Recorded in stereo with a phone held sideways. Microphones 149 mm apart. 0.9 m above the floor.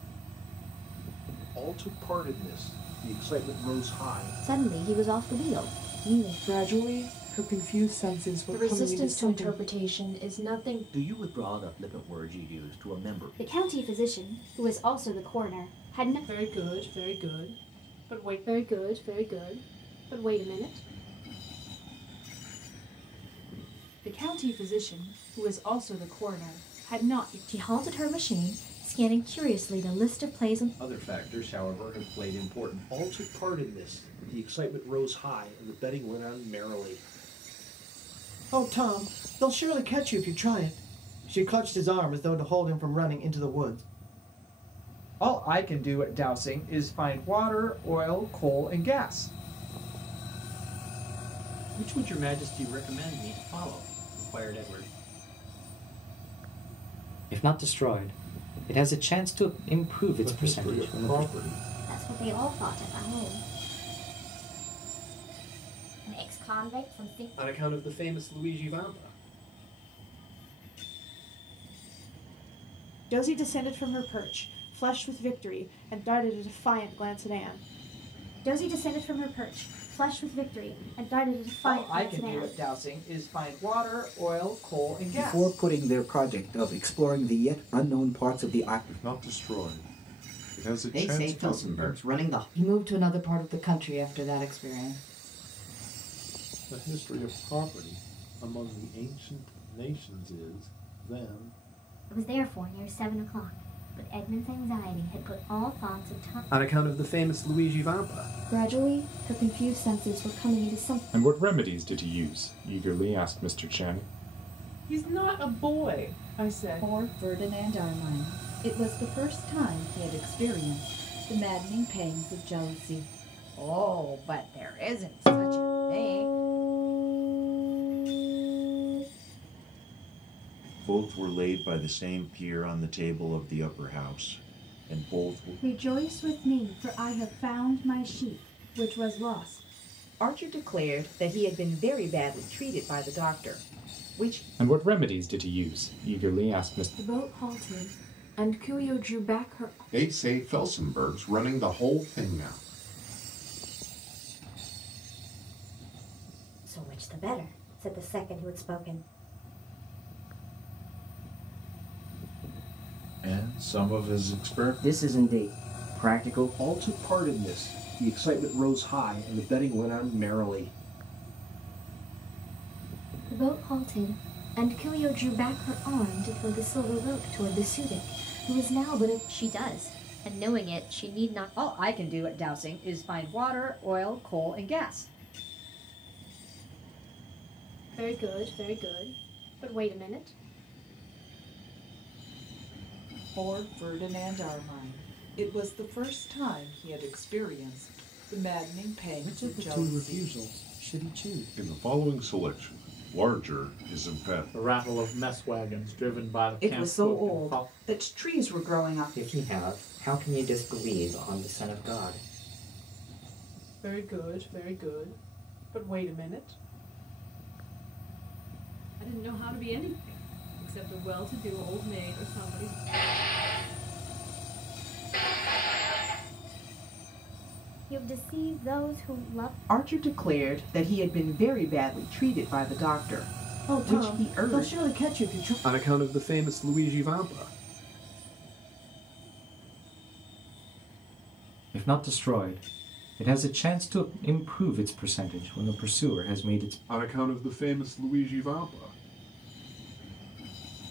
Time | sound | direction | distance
1.6 | a man speaking | centre (ahead or behind) | 1.4 m
4.4 | a woman speaking | 25° right (ahead or behind) | 0.6 m
6.5 | a woman speaking | 15° left (ahead or behind) | 0.8 m
8.5 | a woman speaking | 30° right (ahead or behind) | 1.1 m
10.9 | a man speaking | 25° right (ahead or behind) | 0.7 m
13.4 | a woman speaking | 35° left (ahead or behind) | 0.6 m
16.3 | a woman speaking | 40° right (ahead or behind) | 0.9 m
18.5 | a woman speaking | 25° right (ahead or behind) | 0.6 m
24.1 | a woman speaking | 5° right (ahead or behind) | 0.8 m
27.5 | a woman speaking | 5° left (ahead or behind) | 0.5 m
30.8 | a man speaking | 15° left (ahead or behind) | 0.9 m
32.9 | a man speaking | 55° right (ahead or behind) | 0.7 m
38.5 | a man speaking | 50° right (ahead or behind) | 0.7 m
45.2 | a woman speaking | 15° left (ahead or behind) | 0.6 m
51.8 | a man speaking | centre (ahead or behind) | 1.5 m
57.3 | a man speaking | 55° left (ahead or behind) | 0.6 m
60.2 | a man speaking | 40° right (ahead or behind) | 0.9 m
61.9 | a woman speaking | 55° right (ahead or behind) | 1.4 m
66.1 | a woman speaking | 25° right (ahead or behind) | 1.1 m
67.4 | a man speaking | 60° left (ahead or behind) | 0.9 m
73.1 | a woman speaking | 50° left (ahead or behind) | 0.5 m
78.5 | a woman speaking | 30° left (ahead or behind) | 1.1 m
81.7 | a woman speaking | 15° left (ahead or behind) | 0.9 m
85.2 | a man speaking | 15° left (ahead or behind) | 0.6 m
88.9 | a man speaking | 20° left (ahead or behind) | 0.5 m
90.9 | a man speaking | 55° right (ahead or behind) | 1.5 m
92.5 | a woman speaking | 55° right (ahead or behind) | 1.4 m
96.7 | a man speaking | 30° left (ahead or behind) | 0.6 m
102.1 | a woman speaking | 15° left (ahead or behind) | 1.1 m
106.5 | a man speaking | 15° left (ahead or behind) | 0.6 m
108.5 | a woman speaking | 10° right (ahead or behind) | 0.7 m
111.1 | a man speaking | 35° right (ahead or behind) | 0.6 m
114.9 | a woman speaking | 45° right (ahead or behind) | 1.5 m
116.8 | a woman speaking | 45° right (ahead or behind) | 0.6 m
123.6 | a woman speaking | 5° right (ahead or behind) | 0.8 m
125.3 | a guitar | 35° left (ahead or behind) | 0.8 m
130.9 | a man speaking | 60° right (ahead or behind) | 0.6 m
135.6 | a woman speaking | 5° left (ahead or behind) | 1.5 m
140.2 | a woman speaking | 60° right (ahead or behind) | 0.9 m
144.6 | a man speaking | 40° right (ahead or behind) | 0.5 m
147.0 | a woman speaking | 10° left (ahead or behind) | 1.3 m
149.9 | a man speaking | 50° right (ahead or behind) | 1.3 m
156.7 | a woman speaking | 5° left (ahead or behind) | 1.2 m
163.2 | a man speaking | 30° right (ahead or behind) | 1.0 m
164.8 | a man speaking | 20° right (ahead or behind) | 0.5 m
166.6 | a man speaking | 50° right (ahead or behind) | 1.6 m
173.3 | a woman speaking | 10° left (ahead or behind) | 1.4 m
179.3 | a woman speaking | 5° right (ahead or behind) | 0.5 m
181.6 | a woman speaking | 10° right (ahead or behind) | 0.5 m
188.0 | a woman speaking | centre (ahead or behind) | 1.4 m
193.4 | a woman speaking | 45° right (ahead or behind) | 1.0 m
199.2 | a man speaking | 40° right (ahead or behind) | 0.5 m
201.6 | a man speaking | 45° right (ahead or behind) | 0.7 m
204.5 | a man speaking | 25° left (ahead or behind) | 0.6 m
206.6 | a woman speaking | 45° right (ahead or behind) | 1.4 m
209.2 | a man speaking | 45° right (ahead or behind) | 0.9 m
213.8 | a woman speaking | 20° right (ahead or behind) | 1.3 m
219.0 | a woman speaking | 55° right (ahead or behind) | 1.4 m
222.9 | dishes clattering | 75° left (ahead or behind) | 0.7 m
227.9 | a woman speaking | 10° left (ahead or behind) | 0.5 m
229.7 | a woman speaking | 5° left (ahead or behind) | 1.6 m
233.7 | a man speaking | 10° right (ahead or behind) | 0.7 m
235.6 | a man speaking | 20° right (ahead or behind) | 0.6 m
241.7 | a man speaking | 15° right (ahead or behind) | 1.4 m
246.9 | a man speaking | 5° left (ahead or behind) | 1.5 m